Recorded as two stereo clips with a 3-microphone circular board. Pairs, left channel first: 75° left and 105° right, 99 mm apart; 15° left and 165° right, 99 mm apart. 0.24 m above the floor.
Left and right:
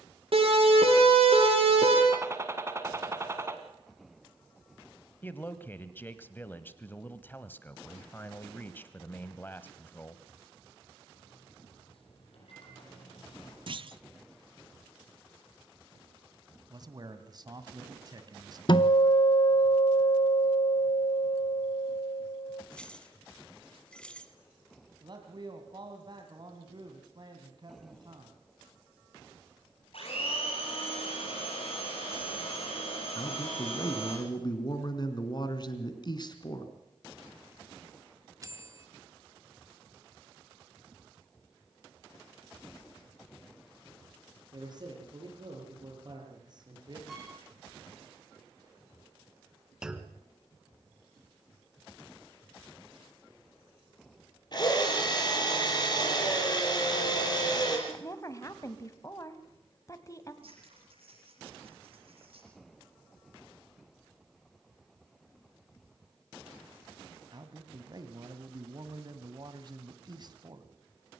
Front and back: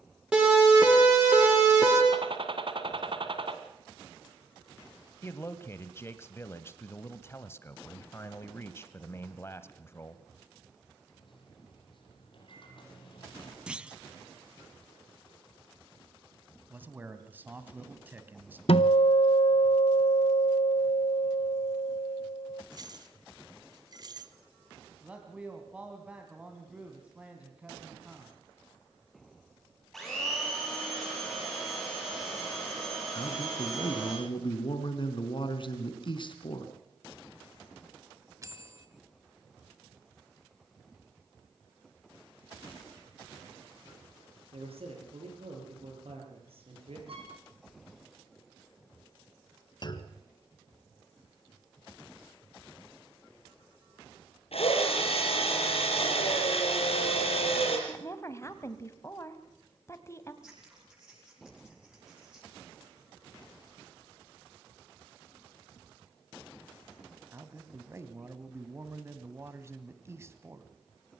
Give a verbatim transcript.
He had located Jake's village through the little telescope when he finally reached for the main blast control. Was aware of the soft little tick in his... Left wheel followed back along the groove its flange had cut in the car. I think the water will be warmer than the waters in the East Fork. They will sit fully clothed before the fireplace. Thank you. Never happened before, but the... Uh, I'll bet the rainwater will be warmer than the waters in the East Fork.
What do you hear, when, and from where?
0.3 s a siren: 85° right, 8.5 m; by 2.0 s 95° right, 9 m
2.1 s a gunshot: 160° right, 1.8 m
5.2 s a man speaking: 30° left, 1.1 m
11.1 s a microwave: 50° left, 6.5 m
13.7 s a clunk: 90° right, 0.6 m
16.7 s a man speaking: 105° right, 2 m
18.7 s a guitar: 35° left, 0.7 m
22.7 s keys jangling: 155° left, 1.2 m
25.0 s a man speaking: 90° right, 2 m
29.9 s a blender: 100° left, 6.5 m
33.1 s a man speaking: 40° left, 2.5 m
38.4 s a bell: 135° right, 1.8 m
44.5 s a man speaking: 150° right, 7 m
47.1 s a violin: 165° left, 6 m
49.8 s a clunk: 25° right, 1.5 m
54.5 s a drill: 30° left, 5.5 m
57.9 s a woman speaking: 50° left, 1.2 m
60.4 s scissors: 85° right, 8.5 m
67.3 s a man speaking: 115° right, 1.7 m